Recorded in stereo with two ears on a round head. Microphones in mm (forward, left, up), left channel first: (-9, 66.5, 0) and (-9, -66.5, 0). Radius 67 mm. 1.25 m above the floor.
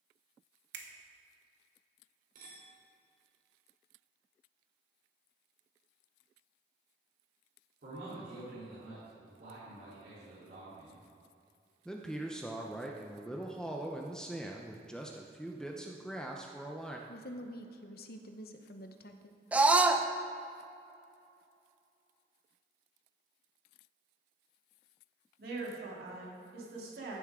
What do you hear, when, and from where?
0.7 s a finger snap: 70° right (ahead or behind), 1.1 m
2.4 s a clink: 60° right (ahead or behind), 3 m
7.8 s a man speaking: 70° right (ahead or behind), 3.5 m
11.8 s a man speaking: 5° left (ahead or behind), 0.6 m
17.1 s a woman speaking: 70° left (ahead or behind), 0.8 m
19.5 s a scream: 10° right (ahead or behind), 0.8 m
25.4 s a woman speaking: 70° right (ahead or behind), 3 m